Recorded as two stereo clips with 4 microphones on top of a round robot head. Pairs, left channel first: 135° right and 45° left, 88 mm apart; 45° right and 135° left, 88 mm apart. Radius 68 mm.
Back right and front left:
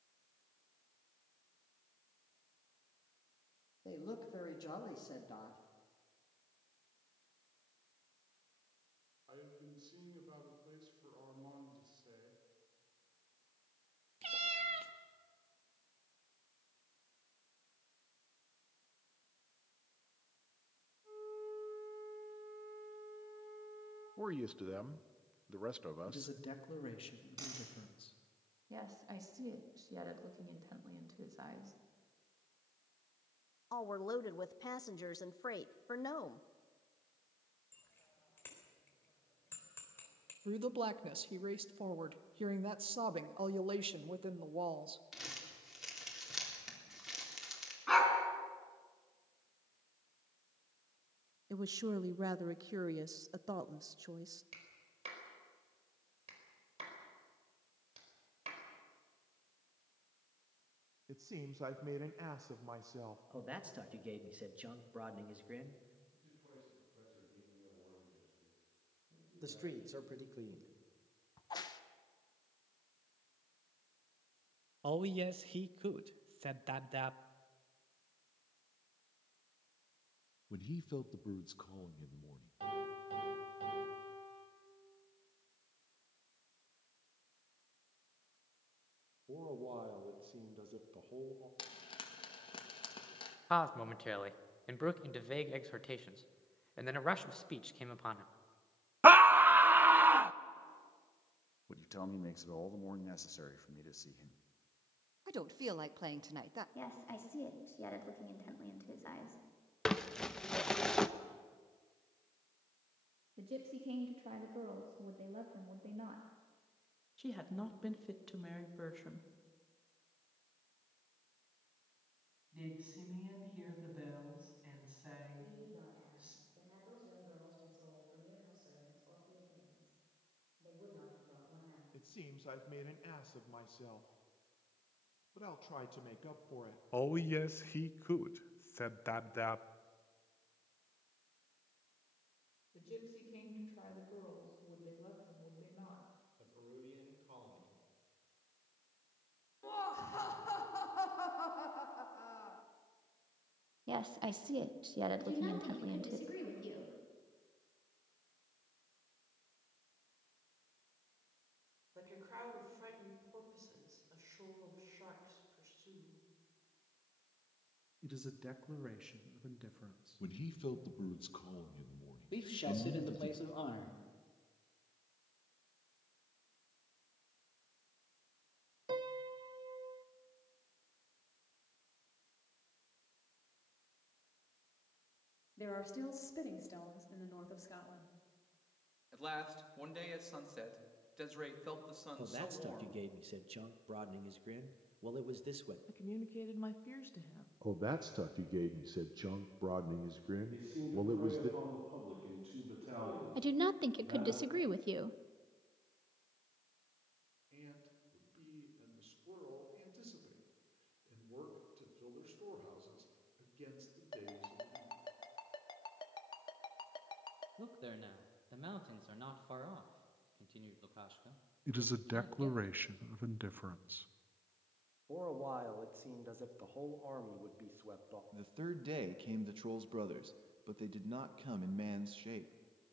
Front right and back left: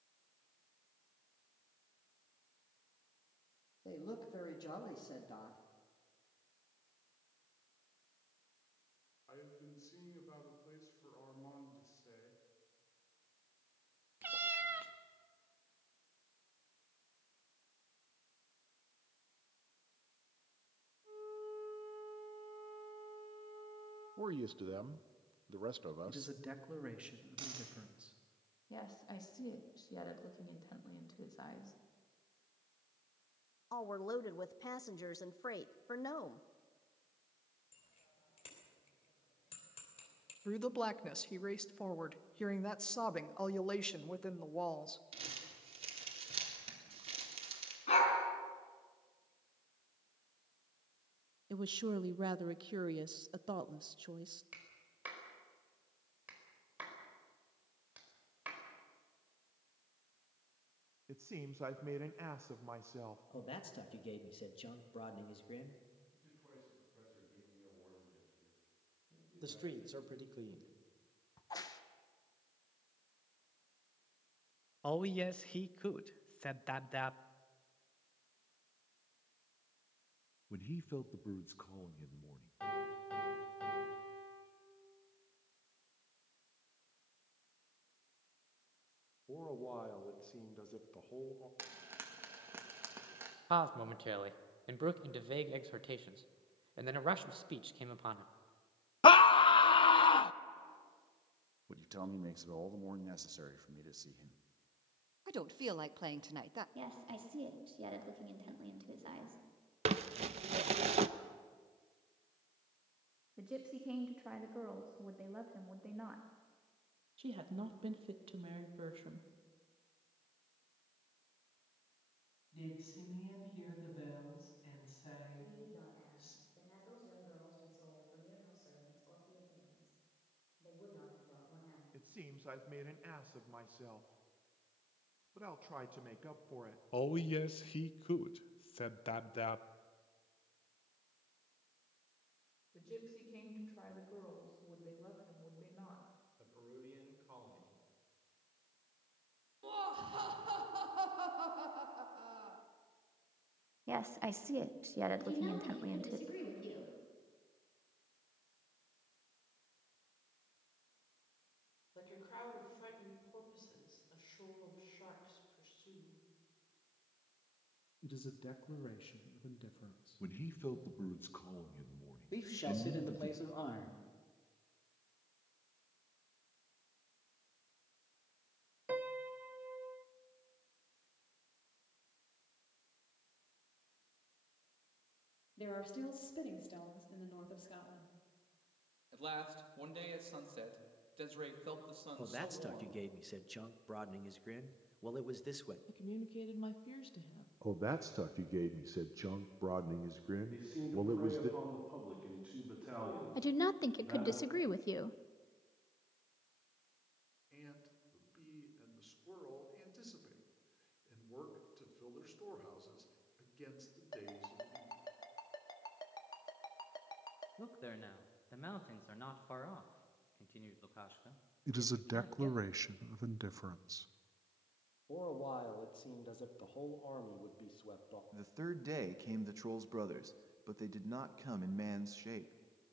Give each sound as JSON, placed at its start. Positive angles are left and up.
{"t": 3.9, "sound": "a man speaking", "azimuth_deg": -90, "distance_m": 2.0}
{"t": 9.3, "sound": "a man speaking", "azimuth_deg": 10, "distance_m": 4.5}
{"t": 14.2, "sound": "a cat meowing", "azimuth_deg": 70, "distance_m": 0.8}
{"t": 21.0, "sound": "a flute", "azimuth_deg": 115, "distance_m": 4.5}
{"t": 24.2, "sound": "a man speaking", "azimuth_deg": 125, "distance_m": 0.8}
{"t": 26.1, "sound": "a man speaking", "azimuth_deg": -150, "distance_m": 2.0}
{"t": 27.4, "sound": "a dropped coin", "azimuth_deg": 100, "distance_m": 4.5}
{"t": 28.7, "sound": "a woman speaking", "azimuth_deg": -5, "distance_m": 2.0}
{"t": 33.7, "sound": "a woman speaking", "azimuth_deg": -90, "distance_m": 0.7}
{"t": 37.7, "sound": "a bicycle bell", "azimuth_deg": -65, "distance_m": 3.5}
{"t": 40.5, "sound": "a woman speaking", "azimuth_deg": 35, "distance_m": 1.0}
{"t": 45.1, "sound": "crumpling", "azimuth_deg": 135, "distance_m": 4.0}
{"t": 47.9, "sound": "a dog barking", "azimuth_deg": -45, "distance_m": 4.5}
{"t": 51.5, "sound": "a woman speaking", "azimuth_deg": 100, "distance_m": 0.6}
{"t": 54.5, "sound": "a clap", "azimuth_deg": 60, "distance_m": 4.5}
{"t": 61.1, "sound": "a man speaking", "azimuth_deg": 85, "distance_m": 0.8}
{"t": 63.3, "sound": "a man speaking", "azimuth_deg": -30, "distance_m": 1.7}
{"t": 66.1, "sound": "a man speaking", "azimuth_deg": 50, "distance_m": 10.0}
{"t": 69.4, "sound": "a man speaking", "azimuth_deg": 100, "distance_m": 1.6}
{"t": 71.4, "sound": "a crack", "azimuth_deg": -95, "distance_m": 1.1}
{"t": 74.8, "sound": "a man speaking", "azimuth_deg": 30, "distance_m": 0.6}
{"t": 80.5, "sound": "a man speaking", "azimuth_deg": -110, "distance_m": 0.6}
{"t": 82.6, "sound": "a piano", "azimuth_deg": 30, "distance_m": 8.0}
{"t": 89.3, "sound": "a man speaking", "azimuth_deg": 30, "distance_m": 1.5}
{"t": 91.6, "sound": "frying", "azimuth_deg": -160, "distance_m": 2.0}
{"t": 93.5, "sound": "a man speaking", "azimuth_deg": 145, "distance_m": 1.1}
{"t": 99.0, "sound": "a scream", "azimuth_deg": -25, "distance_m": 0.6}
{"t": 101.7, "sound": "a man speaking", "azimuth_deg": 175, "distance_m": 0.9}
{"t": 105.3, "sound": "a woman speaking", "azimuth_deg": 95, "distance_m": 0.6}
{"t": 106.8, "sound": "a woman speaking", "azimuth_deg": 160, "distance_m": 2.5}
{"t": 109.8, "sound": "crumpling", "azimuth_deg": 140, "distance_m": 0.7}
{"t": 113.4, "sound": "a woman speaking", "azimuth_deg": 55, "distance_m": 1.7}
{"t": 117.2, "sound": "a woman speaking", "azimuth_deg": 135, "distance_m": 2.0}
{"t": 122.5, "sound": "a woman speaking", "azimuth_deg": -30, "distance_m": 10.0}
{"t": 125.4, "sound": "a woman speaking", "azimuth_deg": 10, "distance_m": 6.0}
{"t": 131.9, "sound": "a man speaking", "azimuth_deg": -155, "distance_m": 1.1}
{"t": 136.9, "sound": "a man speaking", "azimuth_deg": -70, "distance_m": 0.7}
{"t": 142.7, "sound": "a woman speaking", "azimuth_deg": -110, "distance_m": 4.0}
{"t": 146.4, "sound": "a man speaking", "azimuth_deg": 65, "distance_m": 5.0}
{"t": 149.6, "sound": "laughter", "azimuth_deg": 165, "distance_m": 1.9}
{"t": 153.9, "sound": "a woman speaking", "azimuth_deg": 75, "distance_m": 1.2}
{"t": 155.2, "sound": "a woman speaking", "azimuth_deg": -85, "distance_m": 9.0}
{"t": 161.9, "sound": "a woman speaking", "azimuth_deg": -10, "distance_m": 6.0}
{"t": 168.0, "sound": "a man speaking", "azimuth_deg": -35, "distance_m": 1.2}
{"t": 170.2, "sound": "a man speaking", "azimuth_deg": -115, "distance_m": 1.3}
{"t": 172.3, "sound": "a man speaking", "azimuth_deg": -100, "distance_m": 2.5}
{"t": 178.9, "sound": "a piano", "azimuth_deg": 65, "distance_m": 0.6}
{"t": 185.6, "sound": "a woman speaking", "azimuth_deg": -75, "distance_m": 2.5}
{"t": 189.1, "sound": "a man speaking", "azimuth_deg": 130, "distance_m": 2.5}
{"t": 192.2, "sound": "a man speaking", "azimuth_deg": 45, "distance_m": 1.1}
{"t": 195.9, "sound": "a woman speaking", "azimuth_deg": -65, "distance_m": 1.3}
{"t": 197.6, "sound": "a man speaking", "azimuth_deg": 85, "distance_m": 0.8}
{"t": 200.5, "sound": "a man speaking", "azimuth_deg": 55, "distance_m": 4.0}
{"t": 203.3, "sound": "a woman speaking", "azimuth_deg": 5, "distance_m": 0.7}
{"t": 207.5, "sound": "a man speaking", "azimuth_deg": 45, "distance_m": 4.0}
{"t": 214.1, "sound": "a ringtone", "azimuth_deg": -95, "distance_m": 1.5}
{"t": 217.6, "sound": "a man speaking", "azimuth_deg": 20, "distance_m": 1.2}
{"t": 221.7, "sound": "a man speaking", "azimuth_deg": 105, "distance_m": 0.7}
{"t": 225.1, "sound": "a man speaking", "azimuth_deg": -20, "distance_m": 1.8}
{"t": 228.3, "sound": "a man speaking", "azimuth_deg": 80, "distance_m": 0.9}